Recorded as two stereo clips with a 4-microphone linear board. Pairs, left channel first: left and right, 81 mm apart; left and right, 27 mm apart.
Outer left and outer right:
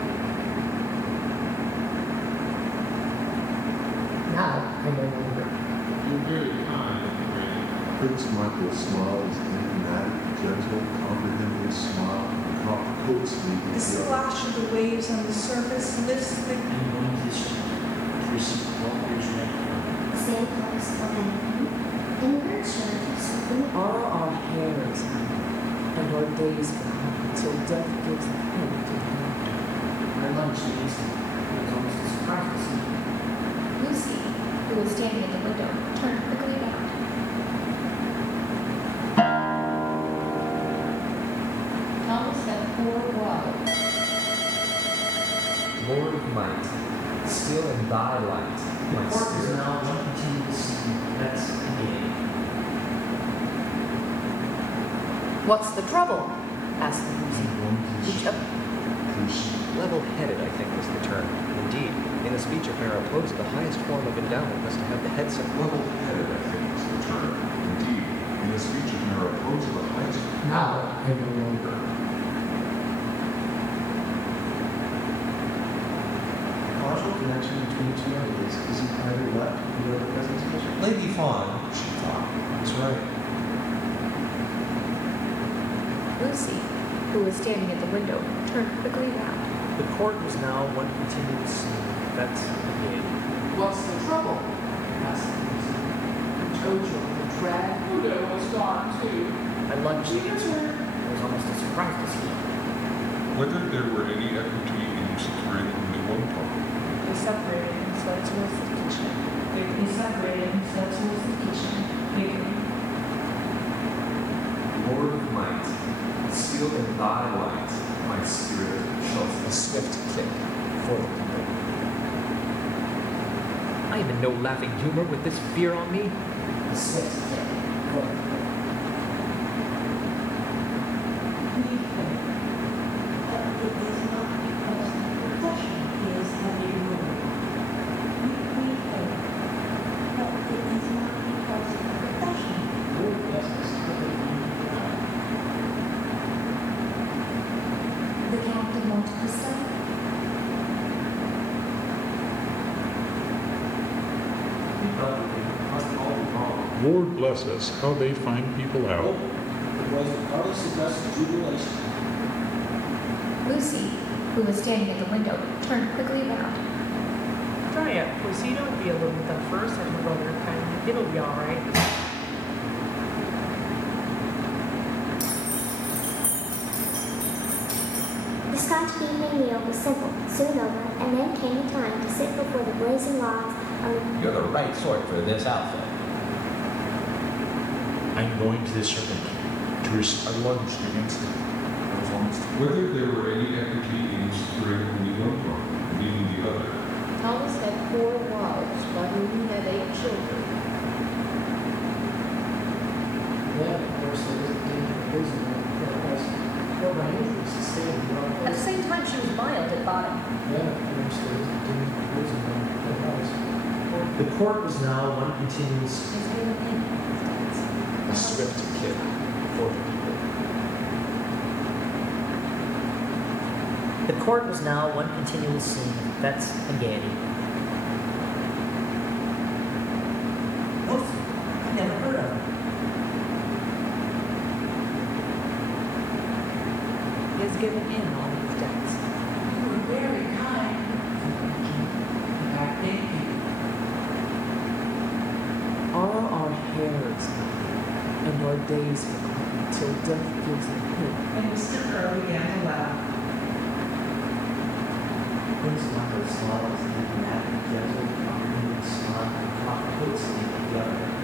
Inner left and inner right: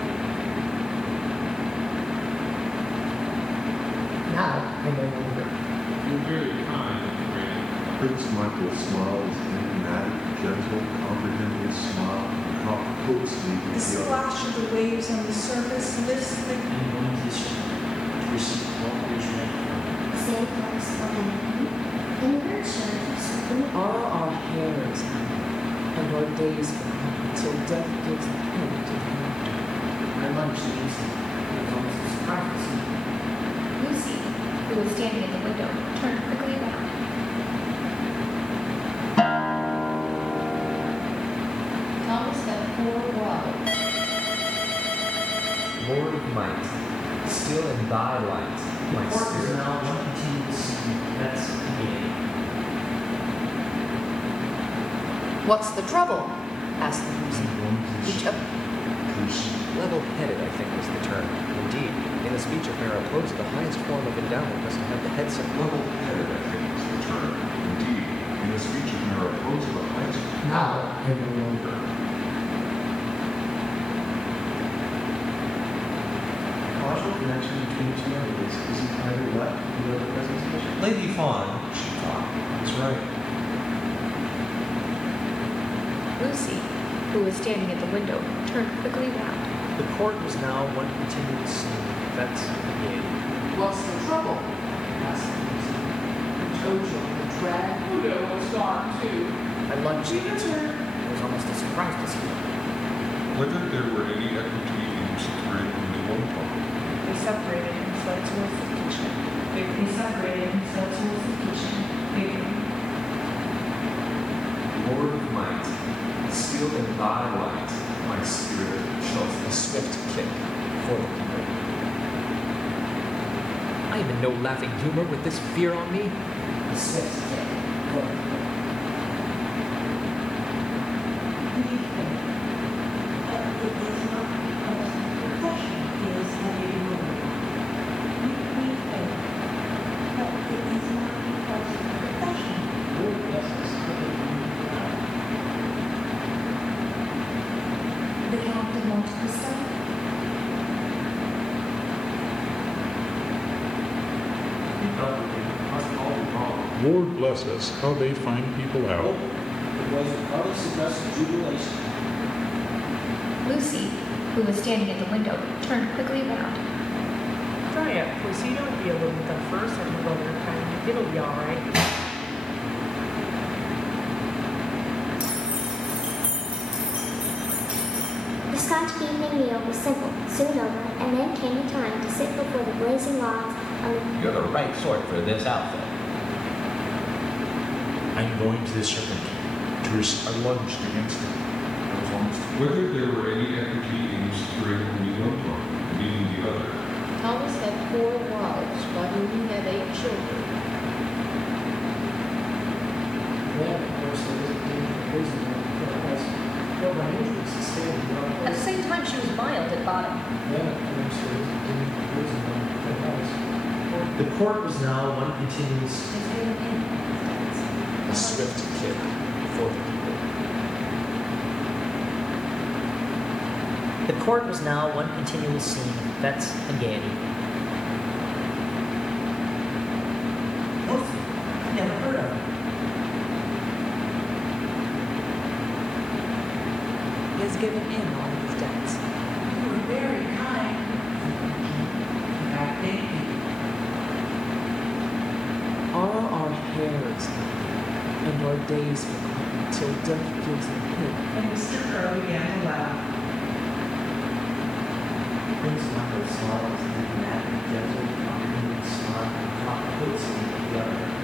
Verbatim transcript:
Now I no longer. You're very kind, Grant. Prince Michael smiles enigmatic, gentle, comprehensive smile, and caught closely. The splash of the waves on the surface lifts the all our hairs and our days behind till death gives a head to hand. My lunch is easy. Here comes this prophecy. Lucy, who was standing in the window, turned quickly about. Thomas had four wives. Lord of might, still in thy light, my heart is now one continued secret. That's gay. What's the trouble? Asked the Lucy. Each other. Level-headed, I think, was the term. Indeed, in the speech of Mariposa, the highest form of endowment was to have the head set. Level-headed, I think, was the term. Indeed, in the speech of Mariposa, the highest. Now I no longer. The causal connection between the two entities is either left or the presentation. Lady Fawn, she thought, was right. Lucy, who was standing at the window, turned quickly round. The court was now one continuous scene. That's the game. What's the trouble? Asked Lucy. Jojo, the drag. Udo was gone too. I lunged at it. I was almost as surprised as he. Whether there were any equity in separating the one part. They separated in such multiplication. They separated in such multiplication. Lord of might, still in thy light, my spirit shall a swift kick for the people. I am in no laughing humor with this fear on me. A swift kick for the people. Leave him. But it is not because the passion is heavy moving. Leave him. But it is not because the passion. Oh, yes, it's heavy moving. The Count de Monte Cristo. Lord bless us, how they find people out. It was a Carlos aggressive jubilation. Lucy, who was standing at the window, turned quickly around. Try it, please. You don't be alone with that first. I don't bother your kind. It'll be all right. The Scotch evening meal was simple, soon over, and then came the time to sit before the blazing logs on the... You're the right sort for this outfit. I'm going to the serpent to receive a lunge against it. Whether there were any equity in securing only one part, meaning the other. Thomas had four wives, by whom he had eight children. Then, of course, there was a danger of losing her for the present. Well, by injury sustained. At the same time, she was mild at bottom. Then, of course, there was a danger of losing her for the present. The court was now one continuous. A swift kick for the people. The court was now one continuous scene of fetes and gaiety. Oof, I never heard of him. He has given in all his debts. You were very kind. I thank you. All our hairs and our days become till death gives a hit. And Mister Earl began to laugh. Prince Michael smiles and that gentle, comprehending smile and caught closely together.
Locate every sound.
4.3 s a man speaking: 45° right (ahead or behind), 1.1 m
6.0 s a man speaking: 65° right (ahead or behind), 2.5 m
8.0 s a man speaking: 75° right (ahead or behind), 3 m
13.7 s a woman speaking: centre (ahead or behind), 2 m
16.7 s a man speaking: 15° right (ahead or behind), 3.5 m
20.1 s a woman speaking: 40° right (ahead or behind), 5.5 m
23.7 s a woman speaking: 30° right (ahead or behind), 1.2 m
30.2 s a man speaking: 55° right (ahead or behind), 4.5 m
33.8 s a woman speaking: 55° right (ahead or behind), 2.5 m
39.2 s a guitar: 25° left (ahead or behind), 1.0 m
42.0 s a woman speaking: 15° left (ahead or behind), 3 m
43.7 s a ringtone: 60° left (ahead or behind), 1.6 m
45.8 s a man speaking: 50° right (ahead or behind), 1.2 m
48.9 s a man speaking: 15° right (ahead or behind), 3.5 m
55.5 s a woman speaking: 25° left (ahead or behind), 1.1 m
57.3 s a man speaking: 75° left (ahead or behind), 4.5 m
59.8 s a man speaking: 10° left (ahead or behind), 0.8 m
65.5 s a man speaking: 40° left (ahead or behind), 3 m
70.4 s a man speaking: 25° left (ahead or behind), 3 m
76.7 s a man speaking: 60° left (ahead or behind), 2.5 m
80.8 s a man speaking: 55° right (ahead or behind), 1.8 m
86.2 s a woman speaking: 35° left (ahead or behind), 0.9 m
89.8 s a man speaking: 30° right (ahead or behind), 0.9 m
93.5 s a woman speaking: 5° right (ahead or behind), 3.5 m
97.8 s a woman speaking: 65° right (ahead or behind), 5 m
99.7 s a man speaking: 15° right (ahead or behind), 1.4 m
103.3 s a man speaking: centre (ahead or behind), 1.5 m
107.0 s a woman speaking: 50° right (ahead or behind), 1.5 m
109.8 s a woman speaking: 75° right (ahead or behind), 4.5 m
114.7 s a man speaking: 25° left (ahead or behind), 4 m
119.5 s a man speaking: 45° left (ahead or behind), 1.2 m
123.9 s a man speaking: 20° left (ahead or behind), 0.8 m
126.7 s a man speaking: 60° right (ahead or behind), 3 m
131.5 s a woman speaking: 70° right (ahead or behind), 4 m
138.5 s a woman speaking: 40° right (ahead or behind), 2.5 m
142.9 s a man speaking: 70° right (ahead or behind), 5 m
148.3 s a woman speaking: 60° right (ahead or behind), 1.5 m
154.8 s a man speaking: 50° right (ahead or behind), 3.5 m
156.8 s a man speaking: 5° left (ahead or behind), 0.8 m
159.0 s a man speaking: 65° right (ahead or behind), 5 m
163.5 s a woman speaking: 40° left (ahead or behind), 1.9 m
167.7 s a woman speaking: 5° right (ahead or behind), 1.3 m
171.7 s knocking: 30° right (ahead or behind), 6.5 m
175.2 s keys jangling: 65° right (ahead or behind), 5.5 m
178.5 s a woman speaking: 30° right (ahead or behind), 0.9 m
184.2 s a man speaking: 50° left (ahead or behind), 1.5 m
188.2 s a man speaking: 10° right (ahead or behind), 1.7 m
190.2 s a man speaking: 45° right (ahead or behind), 1.7 m
192.6 s a man speaking: 50° left (ahead or behind), 5 m
197.2 s a woman speaking: 35° right (ahead or behind), 1.3 m
203.5 s a man speaking: 10° right (ahead or behind), 4.5 m
208.4 s a woman speaking: 35° right (ahead or behind), 1.6 m
210.5 s a man speaking: 55° left (ahead or behind), 2.5 m
214.2 s a man speaking: 45° right (ahead or behind), 4.5 m
216.1 s a woman speaking: 35° right (ahead or behind), 2.5 m
218.1 s a man speaking: 15° left (ahead or behind), 1.6 m
224.1 s a man speaking: 25° right (ahead or behind), 1.0 m
230.8 s a man speaking: 40° right (ahead or behind), 2.5 m
237.4 s a woman speaking: 20° left (ahead or behind), 0.8 m
239.5 s a woman speaking: 65° right (ahead or behind), 5.5 m
245.9 s a woman speaking: 30° left (ahead or behind), 0.9 m
251.3 s a woman speaking: 30° right (ahead or behind), 6 m
255.6 s a man speaking: 80° right, 5 m